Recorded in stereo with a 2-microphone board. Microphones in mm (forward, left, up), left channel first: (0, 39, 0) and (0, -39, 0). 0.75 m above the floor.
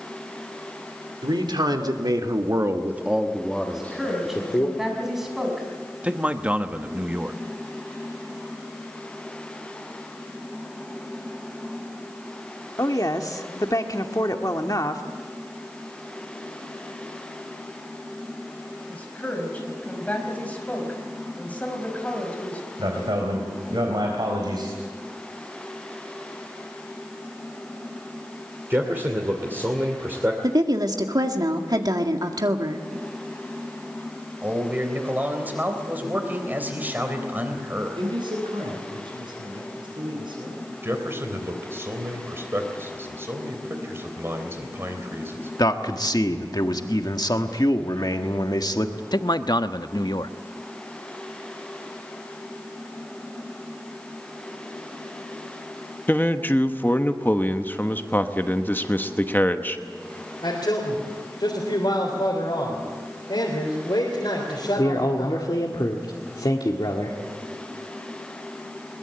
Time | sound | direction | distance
1.2 | a man speaking | 70° right (ahead or behind) | 3 m
3.7 | a woman speaking | 5° right (ahead or behind) | 4.5 m
6.0 | a man speaking | 20° right (ahead or behind) | 1.1 m
12.8 | a woman speaking | 50° left (ahead or behind) | 1.6 m
18.9 | a woman speaking | 20° left (ahead or behind) | 5 m
22.8 | a man speaking | 65° right (ahead or behind) | 4 m
28.7 | a man speaking | 25° right (ahead or behind) | 2.5 m
30.4 | a woman speaking | 55° right (ahead or behind) | 1.8 m
34.4 | a man speaking | 20° right (ahead or behind) | 4 m
37.9 | a man speaking | 80° right | 9.5 m
40.8 | a man speaking | 30° right (ahead or behind) | 3.5 m
45.6 | a man speaking | 60° left (ahead or behind) | 1.5 m
49.1 | a man speaking | 60° left (ahead or behind) | 0.8 m
56.1 | a man speaking | 25° left (ahead or behind) | 1.1 m
60.4 | a man speaking | 70° left (ahead or behind) | 3.5 m
64.8 | a man speaking | 65° left (ahead or behind) | 1.7 m